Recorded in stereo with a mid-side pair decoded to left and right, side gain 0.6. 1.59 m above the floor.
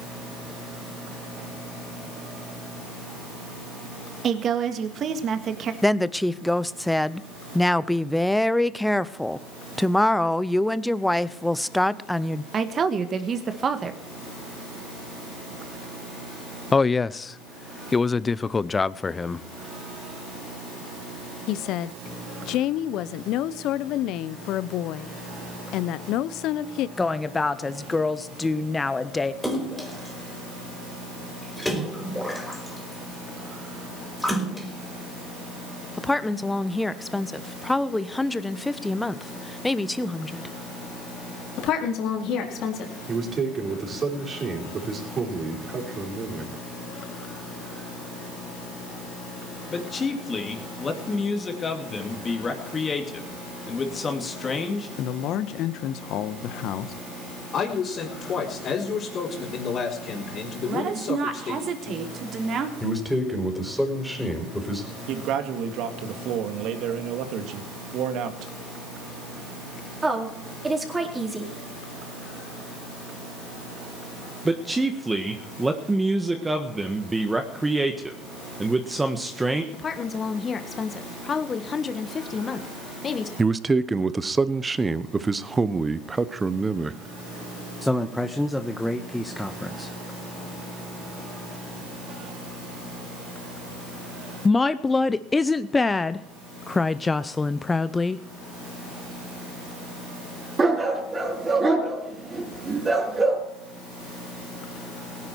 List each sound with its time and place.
4.2 s a woman speaking: 45° right, 1.7 m
5.8 s a woman speaking: 5° left, 0.7 m
12.5 s a woman speaking: 35° right, 1.6 m
16.7 s a man speaking: 25° left, 0.6 m
21.5 s a woman speaking: 65° left, 0.8 m
27.0 s a woman speaking: 20° left, 1.3 m
29.4 s a splash: 5° left, 4.5 m
36.0 s a woman speaking: 10° left, 1.1 m
41.6 s a woman speaking: 60° left, 4 m
43.1 s a man speaking: 35° right, 5.5 m
49.7 s a man speaking: 30° left, 2.5 m
55.0 s a man speaking: 60° left, 1.5 m
57.5 s a man speaking: 45° left, 4 m
60.6 s a woman speaking: 50° right, 3.5 m
62.8 s a man speaking: 5° left, 5 m
65.1 s a man speaking: 65° right, 2.5 m
70.0 s a woman speaking: 20° right, 4 m
74.5 s a man speaking: 15° right, 1.5 m
79.7 s a woman speaking: 30° left, 1.4 m
83.4 s a man speaking: 20° right, 0.9 m
87.8 s a man speaking: 5° left, 1.1 m
94.5 s a woman speaking: 20° left, 0.6 m
100.6 s a dog barking: 25° right, 5.5 m